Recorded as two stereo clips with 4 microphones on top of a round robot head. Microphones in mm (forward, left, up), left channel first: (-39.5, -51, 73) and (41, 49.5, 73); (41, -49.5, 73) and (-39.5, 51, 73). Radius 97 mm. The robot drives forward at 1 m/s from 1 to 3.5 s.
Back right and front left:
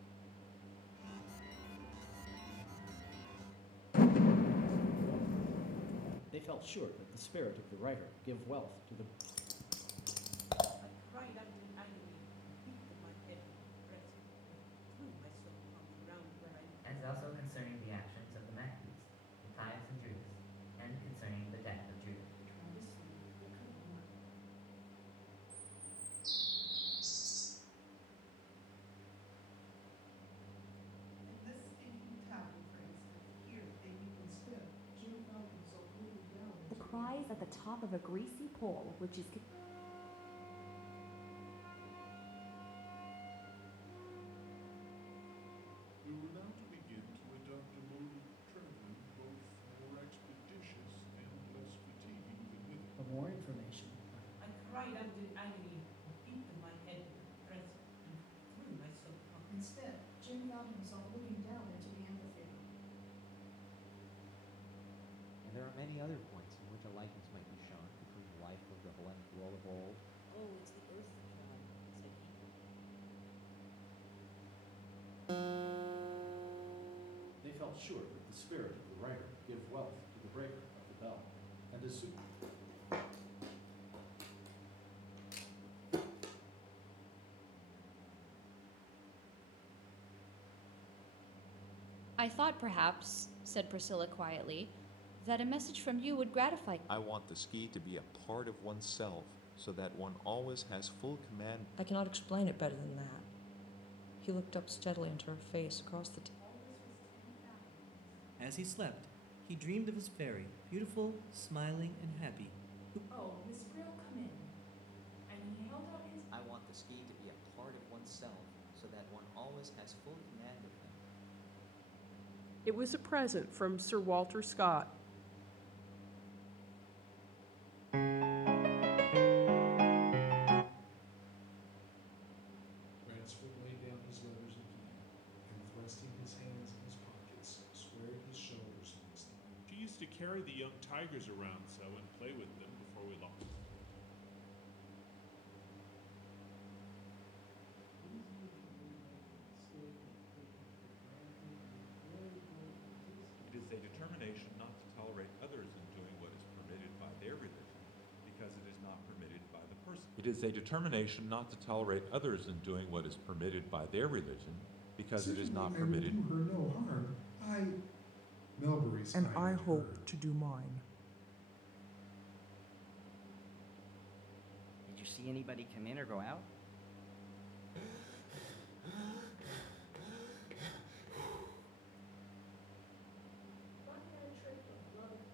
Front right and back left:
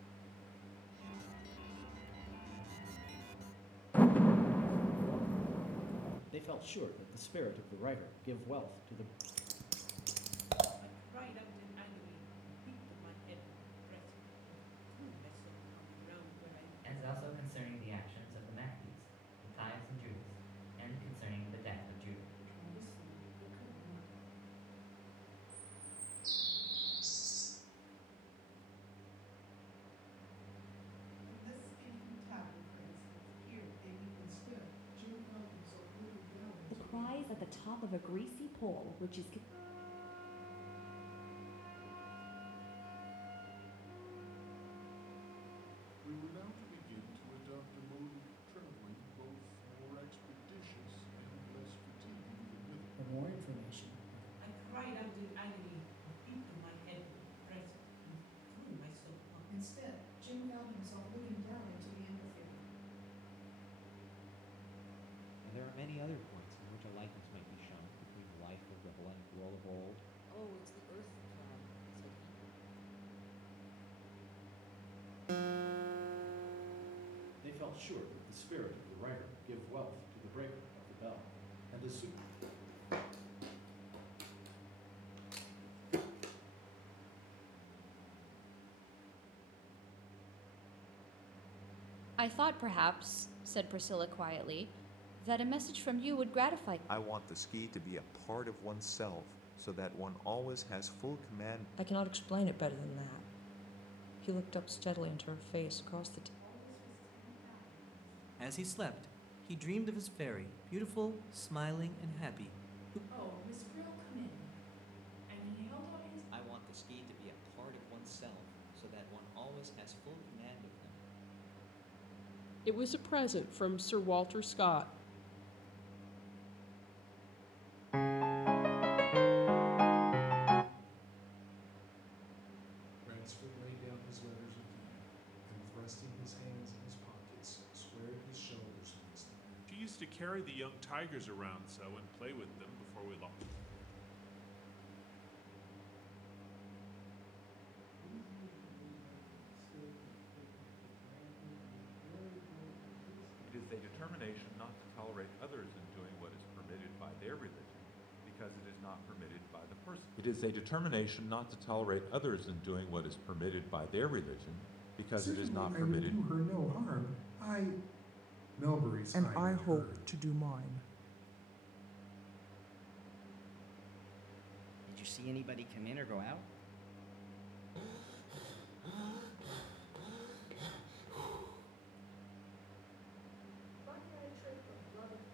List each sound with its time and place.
3.9 s a door slam: 130° right, 0.6 m
6.3 s a man speaking: 90° right, 1.1 m
9.2 s scissors: 175° left, 0.6 m
10.8 s a woman speaking: 115° left, 2.5 m
16.8 s a man speaking: 165° left, 5.5 m
22.4 s a woman speaking: 85° left, 3.5 m
25.5 s a bird: 115° left, 5 m
31.3 s a woman speaking: 95° left, 6 m
34.1 s a woman speaking: 145° left, 4 m
36.7 s a woman speaking: 60° right, 0.9 m
39.5 s a flute: 145° left, 6 m
46.0 s a man speaking: 75° left, 1.8 m
53.0 s a man speaking: 130° left, 2 m
54.4 s a woman speaking: 125° left, 6 m
59.5 s a woman speaking: 160° left, 5.5 m
65.4 s a man speaking: 75° right, 0.7 m
70.3 s a woman speaking: 105° right, 1.3 m
75.3 s a guitar: 105° left, 0.5 m
77.4 s a man speaking: 100° left, 3 m
82.2 s footsteps: 125° left, 3.5 m; by 86.3 s 100° left, 1.1 m
85.3 s a camera shutter: 135° right, 2.5 m
92.2 s a woman speaking: 85° left, 0.7 m
96.9 s a man speaking: 105° right, 0.6 m
101.8 s a woman speaking: 90° right, 0.8 m
106.4 s a woman speaking: 150° left, 6.5 m
108.4 s a man speaking: 40° left, 1.0 m
113.1 s a woman speaking: 155° left, 4.5 m
116.3 s a man speaking: 105° left, 1.6 m
122.7 s a woman speaking: 20° right, 0.5 m
127.9 s a piano: 30° left, 0.6 m
133.1 s a man speaking: 165° right, 3 m
139.7 s a man speaking: 140° right, 1.1 m
143.4 s a pop: 80° right, 0.7 m
148.0 s a man speaking: 170° left, 2.5 m
153.4 s a man speaking: 130° right, 1.2 m
160.2 s a man speaking: 5° left, 0.7 m
165.2 s a man speaking: 160° right, 2 m
169.1 s a woman speaking: 90° left, 0.6 m
174.9 s a man speaking: 130° left, 0.7 m
177.8 s breathing: 80° left, 0.9 m
183.9 s a woman speaking: 165° right, 4.5 m